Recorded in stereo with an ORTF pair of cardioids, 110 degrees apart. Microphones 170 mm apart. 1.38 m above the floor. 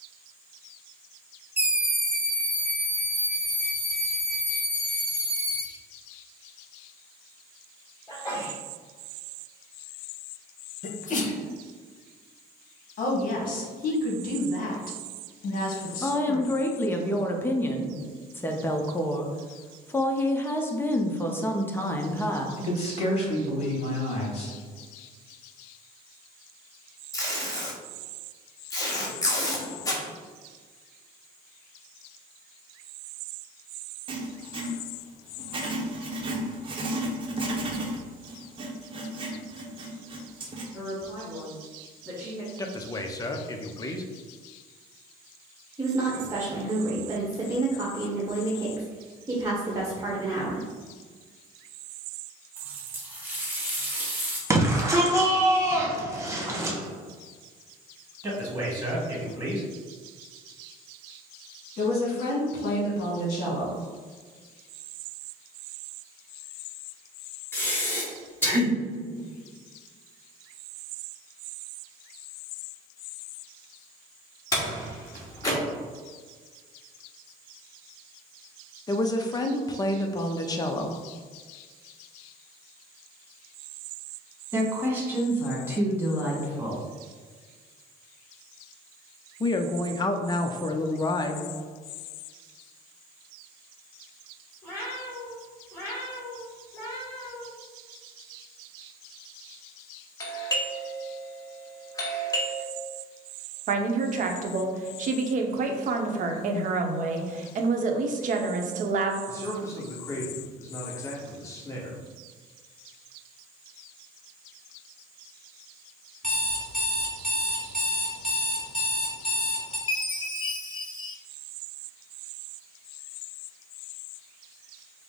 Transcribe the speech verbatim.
Oh yes, he could do that. And as for the sword... I am greatly of your opinion, said Belcour, for he has been for some time past. I could scarcely believe my eyes. Step this way, sir, if you please. He was not especially hungry, but in sipping the coffee and nibbling the cakes, he passed the best part of an hour. Step this way, sir, if you please. There was a friend playing upon the cello. There was a friend playing upon the cello. Their questions are too delightful. We are going out now for a little ride. Finding her tractable, she became quite fond of her in her own way, and was at least generous to laugh. The surface of the crater is not exactly the snare.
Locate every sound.
1.6 s a scream: 10° right, 0.7 m; by 5.7 s 20° left, 3.5 m
8.1 s a sneeze: 20° left, 1.8 m
10.8 s a sneeze: 50° left, 1.0 m
13.0 s a woman speaking: 55° left, 1.2 m
16.0 s a woman speaking: 15° left, 0.6 m
22.6 s a man speaking: 40° left, 1.8 m
27.1 s tape being pulled: 20° left, 1.2 m
34.1 s writing: 30° right, 0.8 m
40.7 s a woman speaking: 15° left, 1.6 m
42.6 s a man speaking: 20° left, 0.5 m
45.8 s a woman speaking: 20° right, 1.0 m
52.6 s a running tap: 10° right, 1.1 m
54.5 s a shout: 15° right, 1.3 m
58.2 s a man speaking: 10° right, 1.3 m
61.8 s a woman speaking: 50° left, 1.9 m
67.5 s breathing: 15° left, 1.8 m
74.5 s a door slam: 20° left, 1.6 m
78.9 s a woman speaking: 25° left, 0.6 m
84.5 s a woman speaking: 10° right, 1.4 m
89.4 s a woman speaking: 25° left, 0.5 m
94.6 s a cat meowing: 10° left, 1.8 m
100.2 s a doorbell: 20° left, 1.0 m
103.7 s a woman speaking: 50° right, 0.7 m
109.3 s a man speaking: 15° left, 1.3 m
116.2 s an alarm clock: 5° left, 2.0 m
119.9 s a chime: 30° left, 0.8 m